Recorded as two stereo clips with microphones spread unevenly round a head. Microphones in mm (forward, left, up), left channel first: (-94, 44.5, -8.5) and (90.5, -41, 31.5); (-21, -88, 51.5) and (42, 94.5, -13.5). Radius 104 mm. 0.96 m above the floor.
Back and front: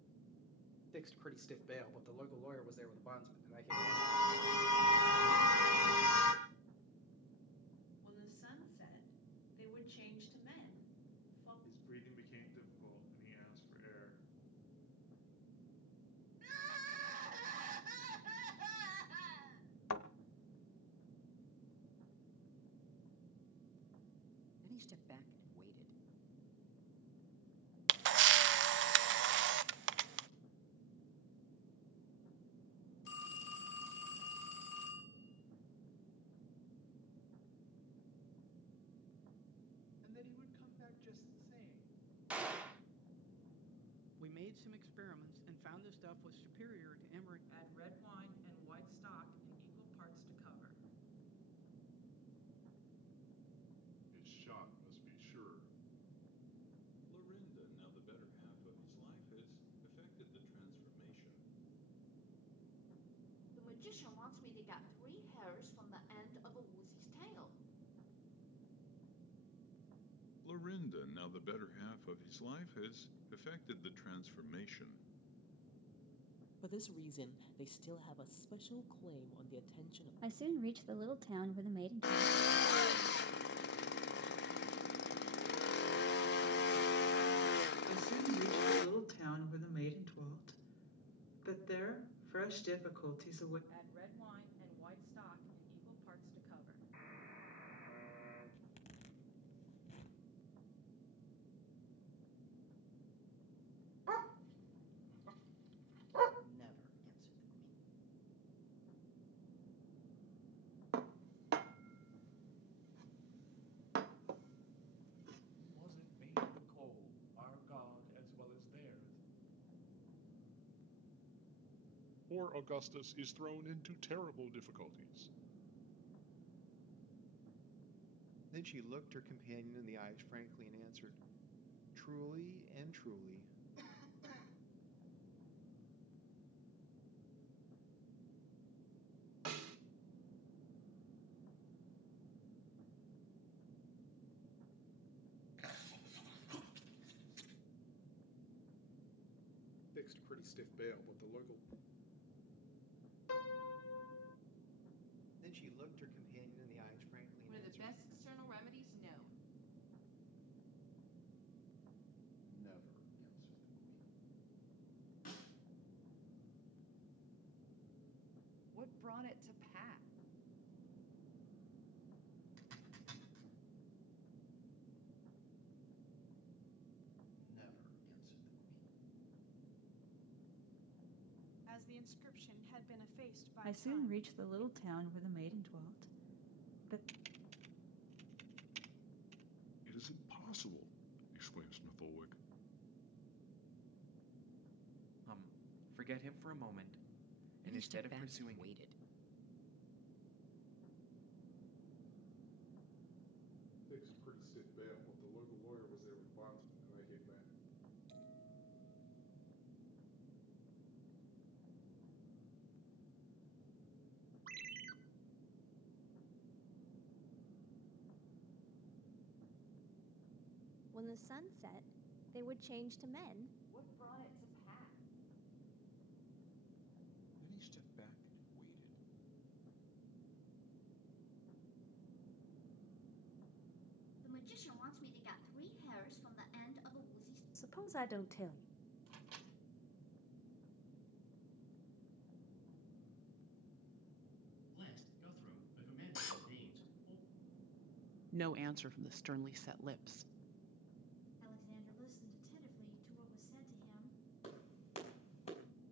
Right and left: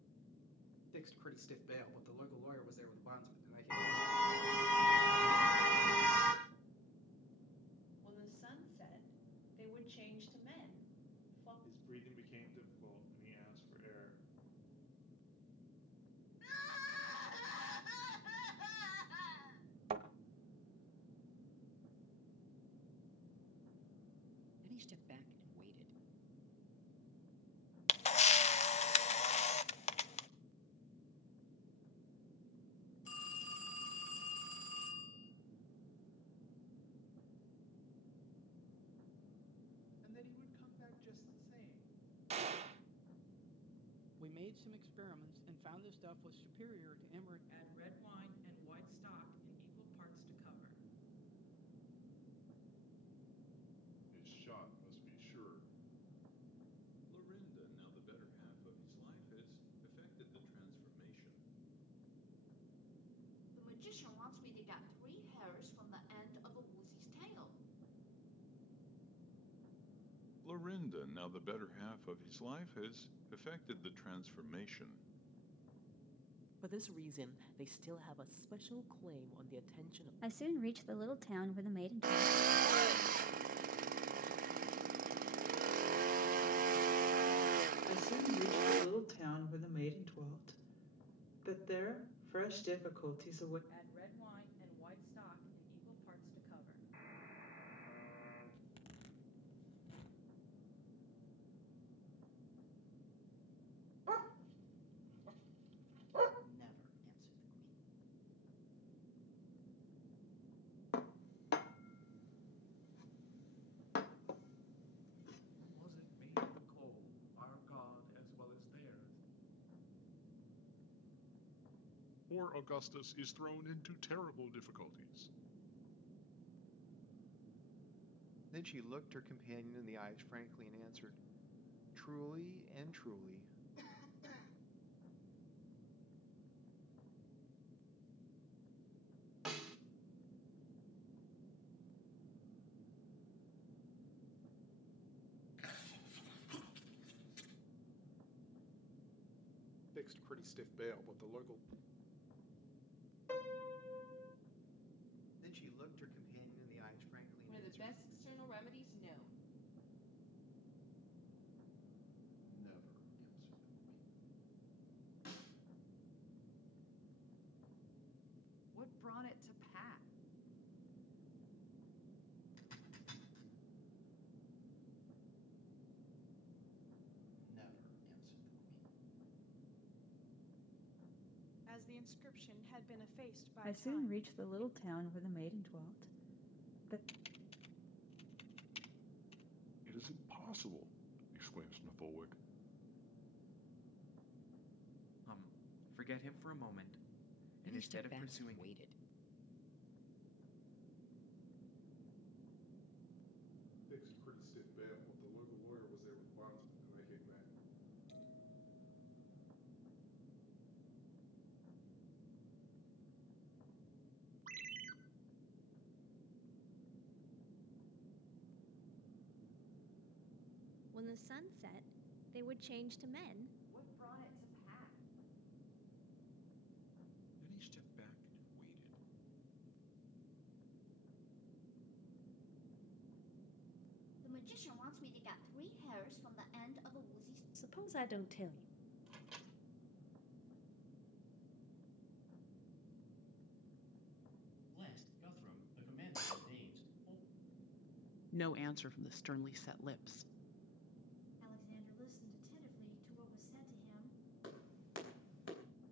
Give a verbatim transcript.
fixed pretty stiff bail, but the local lawyer was there with a bondsman, and I can... When the sun set, they would change to men. Fo- His breathing became difficult, and he asked for air. Then he stepped back and waited. And then he would come back just the same. We made some experiments and found this stuff was superior to Emmerich. Add red wine and white stock in equal parts to cover. His shot must be sure. Lorinda, now the better half of his life, has effected the transformation. The magician wants me to get three hairs from the end of a Woozie's tail. Lorinda, now the better half of his life, has effected the transformation. For this reason, they still have a special claim on the attention of... I soon reached the little town where the maiden... I soon reached the little town where the maiden dwelt. But there, fresh difficulties await. Add red wine and white stock in equal parts to cover. Never answer the queen. Was it me who called our God as well as theirs? Poor Augustus is thrown into terrible difficulties. Then she looked her companion in the eyes frankly and answered, "Truly and truly." Fixed pretty stiff bail, but the local... Then she looked her companion in the eyes frankly and answered, "One of the best external remedies known." Never answer the queen. What brought it to pass? Never answer the queen. As the inscription had been effaced by I soon reached the little town where the maiden dwelt. But it is impossible, exclaimed Smitholwick. Um, forget him for a moment, and, and instead of pursuing waited. Fixed pretty stiff bail, but the local lawyer was there with bondsman, and I came back. When the sun set, they would change to men. What brought it to pass? Then he stepped back and waited. The magician wants me to get three hairs from the end of a Woozie's... Suppose I don't tell you. Flint, Guthrum, the commander of the Danes. No answer from the sternly set lips. Alexander listened attentively to what was said to him.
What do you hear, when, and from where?
0.9 s a man speaking: 115° right, 2.0 m; by 4.0 s 120° right, 3.5 m
3.7 s a car horn: 170° left, 2.5 m
8.0 s a woman speaking: 170° right, 6 m
11.6 s a man speaking: 175° right, 2.5 m
16.4 s crying: 80° right, 2 m
19.9 s a thud: 145° left, 1.3 m
24.6 s a man speaking: 55° left, 1.0 m
27.9 s a camera shutter: 40° right, 0.6 m
33.0 s a phone ringing: 165° right, 4.5 m
40.0 s a woman speaking: 70° right, 6.5 m
42.3 s a gunshot: 65° left, 1.1 m
44.2 s a man speaking: 15° left, 0.7 m
47.5 s a woman speaking: 55° right, 5.5 m
54.1 s a man speaking: 60° right, 3 m
57.1 s a man speaking: 145° right, 2.5 m
63.6 s a woman speaking: 125° right, 3.5 m
70.4 s a man speaking: 155° left, 0.7 m
76.6 s a woman speaking: 125° left, 0.8 m
80.2 s a woman speaking: 40° left, 0.7 m
82.0 s a drill: 115° left, 0.6 m
87.9 s a woman speaking: 170° right, 3 m
93.7 s a woman speaking: 60° right, 1.4 m
96.9 s a buzzer: 155° right, 4.5 m
98.5 s a zipper: 145° right, 1.1 m
104.1 s a dog barking: 10° left, 1.8 m
106.4 s a man speaking: 115° right, 5.5 m
110.9 s dishes clattering: 70° right, 0.8 m
115.6 s a man speaking: 85° right, 4.5 m
122.3 s a man speaking: 85° right, 0.7 m
128.5 s a man speaking: 20° left, 1.0 m
133.8 s a cough: 70° right, 6 m
139.4 s a snare drum: 15° right, 2.5 m
145.6 s chewing: 105° right, 7 m
149.9 s a man speaking: 150° left, 1.3 m
151.7 s knocking: 75° left, 0.6 m
153.3 s a piano: 170° left, 1.1 m
155.4 s a man speaking: 85° right, 3.5 m
157.5 s a woman speaking: 45° right, 1.8 m
162.4 s a man speaking: 130° right, 2.5 m
165.2 s a snare drum: 150° right, 5.5 m
168.7 s a woman speaking: 80° right, 1.3 m
172.6 s a zipper: 60° right, 5.5 m
177.4 s a man speaking: 160° right, 6 m
181.7 s a woman speaking: 15° right, 1.8 m
183.6 s a woman speaking: 25° right, 0.8 m
187.1 s typing on a keyboard: 45° right, 0.6 m
189.9 s a man speaking: 145° left, 0.8 m
195.3 s a man speaking: 70° right, 1.5 m
197.7 s a man speaking: 50° right, 0.6 m
203.9 s a man speaking: 135° right, 3 m
208.1 s a bell: 55° right, 5.5 m
214.5 s a ringtone: 25° left, 0.9 m
220.9 s a woman speaking: 55° left, 0.6 m
223.7 s a woman speaking: 140° right, 3 m
227.4 s a man speaking: 135° right, 1.3 m
234.2 s a woman speaking: 170° right, 2.5 m
237.6 s a woman speaking: 165° right, 0.9 m
239.1 s a microwave: 15° right, 2.5 m
244.7 s a man speaking: 170° right, 7 m
246.2 s a drill: 170° left, 2.5 m
248.3 s a woman speaking: 70° right, 0.6 m
251.4 s a woman speaking: 130° right, 9 m
254.4 s a clap: 145° right, 4.5 m